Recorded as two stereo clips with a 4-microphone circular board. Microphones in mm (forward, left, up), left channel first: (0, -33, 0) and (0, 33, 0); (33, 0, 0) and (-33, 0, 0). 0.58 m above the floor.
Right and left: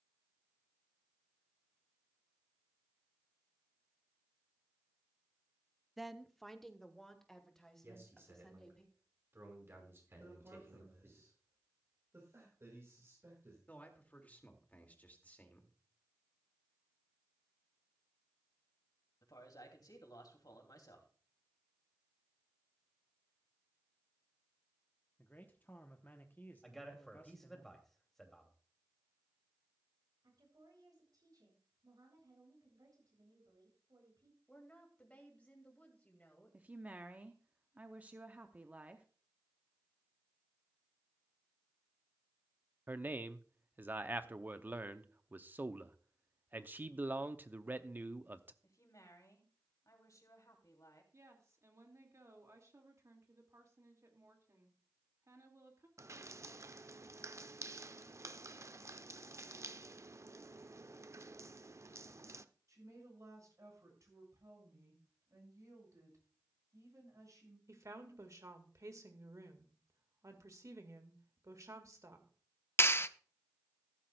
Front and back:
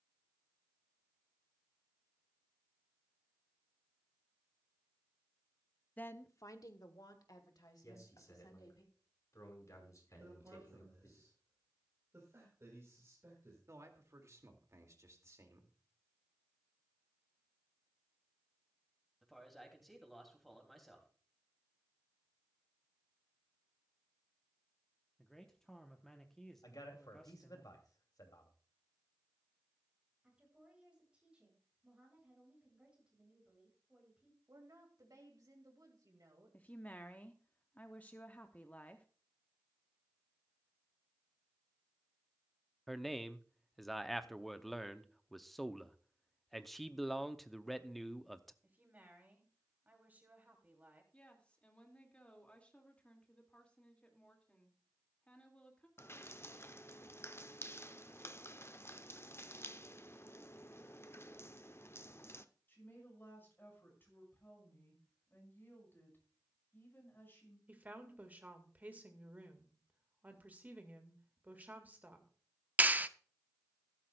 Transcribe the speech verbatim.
Then finding the want Yes, advertisements he of the said, Sunday like, paper. throwing down his pen But and apart taking from a seat. this, the fact that he's suspected. No, I prefer to smoke, thanks, just the same. As far as I can see, the loss will fall on myself. The great charm of Manichaeism. I got it for a piece of advice, said Baba. After four years of teaching, Muhammad had only converted to the new belief forty people. We're not the babes in the woods, you know. If you marry, I wish you a happy life. Her name, as I afterward learned, was Sola, and she belonged to the retinue of T- If you marry, I wish you a happy life. Yes, and when they go, I shall return to the parsonage at Morton. Hannah will accompany. She made a last effort to repel me, and yielded, even as she... He found Beauchamp pacing the room. On perceiving him, Beauchamp stopped.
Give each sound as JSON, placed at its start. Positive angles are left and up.
{"t": 6.0, "sound": "a woman speaking", "azimuth_deg": 5, "distance_m": 0.6}
{"t": 7.8, "sound": "a man speaking", "azimuth_deg": 35, "distance_m": 5.5}
{"t": 10.2, "sound": "a man speaking", "azimuth_deg": 135, "distance_m": 4.0}
{"t": 13.7, "sound": "a man speaking", "azimuth_deg": -150, "distance_m": 2.0}
{"t": 19.2, "sound": "a man speaking", "azimuth_deg": -90, "distance_m": 3.0}
{"t": 25.2, "sound": "a man speaking", "azimuth_deg": -80, "distance_m": 1.0}
{"t": 26.6, "sound": "a man speaking", "azimuth_deg": -5, "distance_m": 3.0}
{"t": 30.2, "sound": "a woman speaking", "azimuth_deg": 105, "distance_m": 8.0}
{"t": 34.5, "sound": "a woman speaking", "azimuth_deg": -160, "distance_m": 2.5}
{"t": 36.5, "sound": "a woman speaking", "azimuth_deg": 45, "distance_m": 0.7}
{"t": 42.9, "sound": "a man speaking", "azimuth_deg": 85, "distance_m": 0.7}
{"t": 48.6, "sound": "a woman speaking", "azimuth_deg": -115, "distance_m": 3.0}
{"t": 51.1, "sound": "a woman speaking", "azimuth_deg": 65, "distance_m": 2.0}
{"t": 56.0, "sound": "dripping", "azimuth_deg": 50, "distance_m": 0.6}
{"t": 62.7, "sound": "a woman speaking", "azimuth_deg": 55, "distance_m": 6.0}
{"t": 67.7, "sound": "a woman speaking", "azimuth_deg": 115, "distance_m": 1.9}
{"t": 72.8, "sound": "a clap", "azimuth_deg": -125, "distance_m": 0.5}